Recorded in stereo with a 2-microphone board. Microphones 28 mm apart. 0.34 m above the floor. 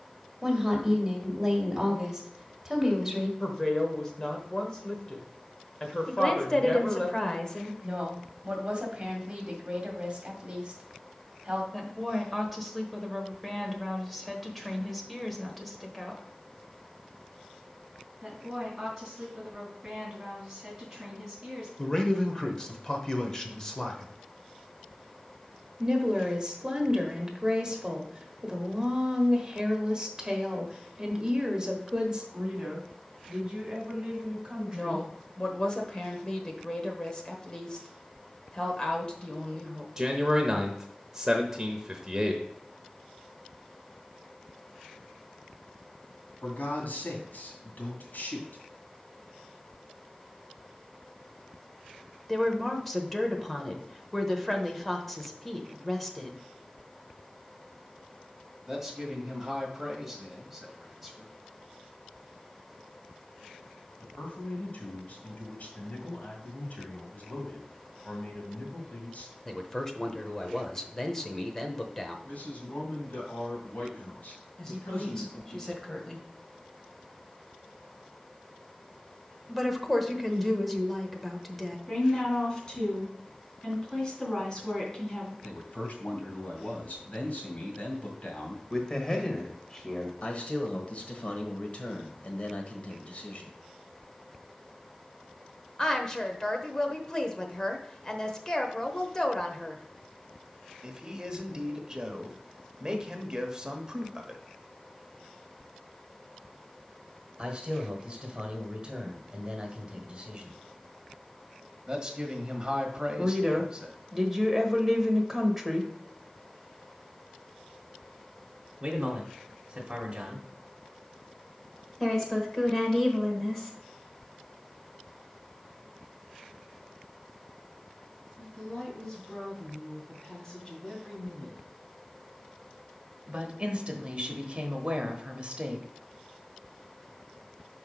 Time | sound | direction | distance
0.4 | a woman speaking | 10° right (ahead or behind) | 1.9 m
3.4 | a woman speaking | 20° left (ahead or behind) | 1.3 m
6.1 | a woman speaking | 20° left (ahead or behind) | 0.9 m
7.8 | a woman speaking | 35° right (ahead or behind) | 1.7 m
11.7 | a woman speaking | centre (ahead or behind) | 1.3 m
18.2 | a woman speaking | 10° right (ahead or behind) | 3 m
21.8 | a man speaking | 20° left (ahead or behind) | 0.9 m
25.8 | a woman speaking | 30° right (ahead or behind) | 1.3 m
32.3 | a woman speaking | 20° right (ahead or behind) | 2.5 m
34.7 | a woman speaking | 25° left (ahead or behind) | 1.2 m
40.0 | a man speaking | 20° right (ahead or behind) | 0.8 m
46.4 | a man speaking | 65° left (ahead or behind) | 2.0 m
52.3 | a woman speaking | 5° left (ahead or behind) | 0.9 m
58.7 | a man speaking | 5° right (ahead or behind) | 1.8 m
64.0 | a man speaking | 55° left (ahead or behind) | 2.5 m
69.5 | a man speaking | 15° left (ahead or behind) | 0.8 m
72.2 | a man speaking | 55° left (ahead or behind) | 2.5 m
74.6 | a woman speaking | 15° left (ahead or behind) | 1.7 m
79.5 | a woman speaking | centre (ahead or behind) | 0.9 m
81.9 | a woman speaking | 20° left (ahead or behind) | 3 m
85.4 | a man speaking | 50° left (ahead or behind) | 2.5 m
88.7 | a man speaking | 15° left (ahead or behind) | 1.3 m
90.2 | a man speaking | 40° left (ahead or behind) | 1.3 m
95.8 | a woman speaking | 20° left (ahead or behind) | 0.8 m
100.8 | a man speaking | 25° right (ahead or behind) | 1.0 m
107.4 | a man speaking | 35° right (ahead or behind) | 1.6 m
111.9 | a man speaking | 30° right (ahead or behind) | 1.4 m
113.2 | a woman speaking | 10° right (ahead or behind) | 1.1 m
118.8 | a man speaking | 25° right (ahead or behind) | 1.2 m
122.0 | a woman speaking | 10° left (ahead or behind) | 1.1 m
128.4 | a woman speaking | 20° left (ahead or behind) | 2.5 m
133.3 | a woman speaking | 40° right (ahead or behind) | 1.0 m